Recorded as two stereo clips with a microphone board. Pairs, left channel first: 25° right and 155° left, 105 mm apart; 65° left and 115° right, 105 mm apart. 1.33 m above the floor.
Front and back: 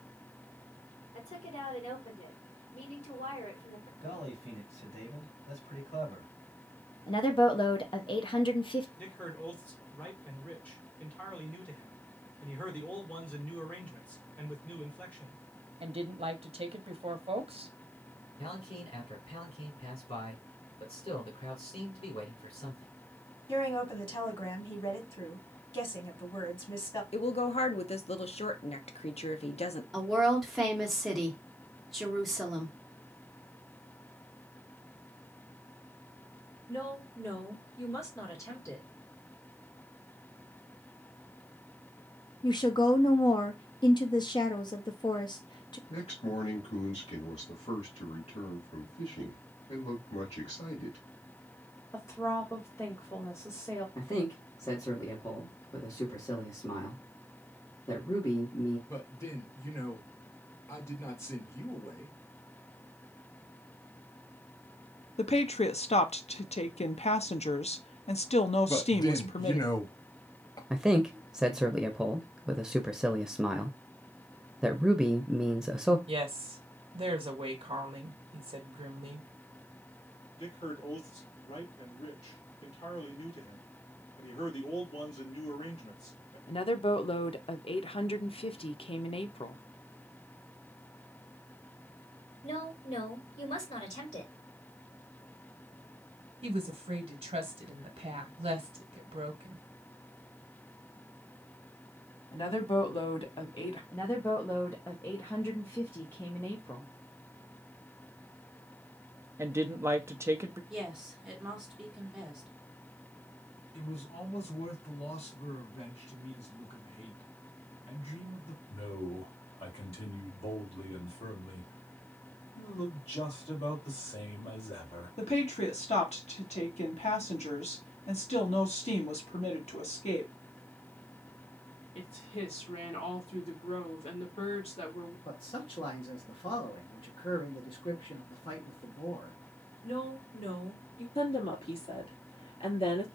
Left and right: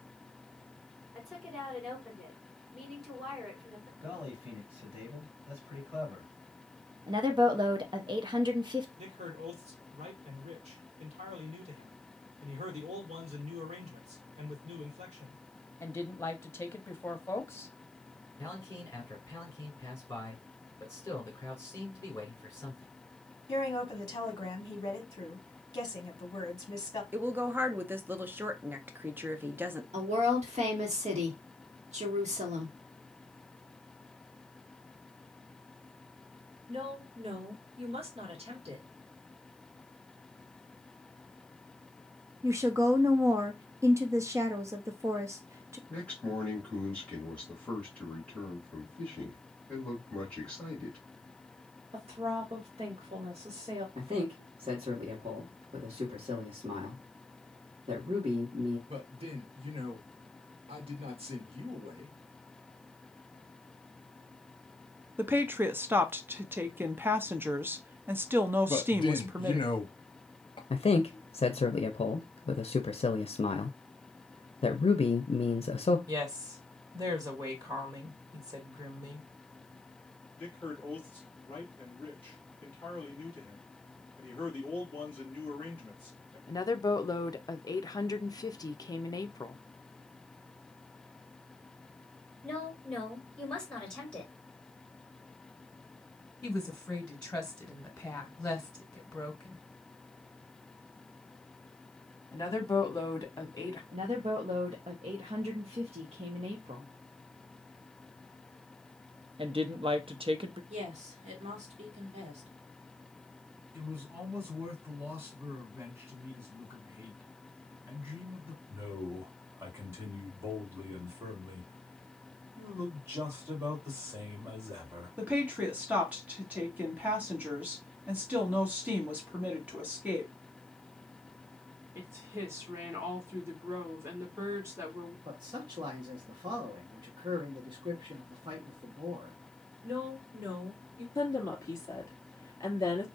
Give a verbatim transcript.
I took it out and opened it, meaning to wire it for the... Golly, Phoenix, said David. That's pretty clever. Another boatload of eight hundred fifty... Nick heard oaths ripe and rich, entirely new to him, and he heard the old ones in new arrangements, and with new inflection. And didn't like to take it before folks? Palanquin after palanquin passed by, but still the crowd seemed to be waiting for something. Tearing open the telegram, he read it through, guessing at the words misspelled. It will go hard with this little short-necked creature if he doesn't. A world-famous city, Jerusalem. No, no, you must not attempt it. You shall go no more into the shadows of the forest. Next morning, Coonskin was the first to return from fishing and looked much excited. A throb of thankfulness assailed. I think, said Sir Leopold, with a supercilious smile, that Ruby me... But then, you know, I did not send you away. The Patriot stopped to take in passengers, and still no but steam then, was permitted. You know... I think, said Sir Leopold, with a supercilious smile, that Ruby means a so... Yes, there's a way, Carling, he said grimly. Dick heard oaths ripe and rich, entirely new to him, and he heard the old ones in new arrangements. Another boatload of eight hundred fifty came in April. No, no, you must not attempt it. He was afraid to trust it in the path, lest it get broken. Another boatload of eight. Another boatload of eight hundred fifty came in April. And didn't like to take it? Yes, it must be confessed. It was almost worth the loss of her revenge to meet his look of hate and dream of the... No, I continued boldly and firmly. You look just about the same as ever. The Patriot stopped to take in passengers, and still no steam was permitted to escape. Its hiss ran all through the grove, and the birds that were... But such lines as the following, which occur in the description of the fight with the boar. No, no, you send them up, he said, and then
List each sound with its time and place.
1.1 s a woman speaking: 25° right, 2 m
4.0 s a man speaking: 40° right, 3 m
7.1 s a woman speaking: 65° right, 0.7 m
9.0 s a man speaking: 100° right, 1.6 m
15.8 s a woman speaking: 135° left, 0.8 m
18.4 s a man speaking: straight ahead, 2.5 m
23.5 s a woman speaking: 15° left, 1.1 m
27.1 s a woman speaking: 40° right, 0.6 m
29.9 s a woman speaking: 115° right, 1.5 m
36.7 s a woman speaking: 85° right, 1.6 m
42.4 s a woman speaking: 55° right, 0.5 m
45.9 s a man speaking: 10° right, 2.0 m
51.9 s a woman speaking: 85° right, 1.7 m
54.0 s a man speaking: 75° right, 1.5 m
58.9 s a man speaking: 85° right, 1.4 m
65.2 s a woman speaking: 40° right, 0.5 m
68.7 s a man speaking: 25° left, 0.8 m
70.7 s a man speaking: 70° left, 0.5 m
76.1 s a woman speaking: 170° right, 1.0 m
80.4 s a man speaking: 5° right, 1.9 m
86.5 s a woman speaking: 10° left, 0.5 m
92.4 s a woman speaking: 15° right, 2 m
96.4 s a woman speaking: 150° left, 1.0 m
102.3 s a woman speaking: 10° left, 1.3 m
103.9 s a woman speaking: 90° right, 0.9 m
109.4 s a woman speaking: 140° right, 0.6 m
110.7 s a woman speaking: 120° right, 1.5 m
113.7 s a man speaking: 45° right, 3 m
118.7 s a man speaking: 45° right, 2.5 m
125.2 s a woman speaking: 35° right, 1.5 m
131.9 s a woman speaking: 45° right, 1.7 m
135.2 s a man speaking: 65° right, 1.2 m
139.8 s a woman speaking: 40° right, 2.5 m
141.2 s a woman speaking: 10° left, 2 m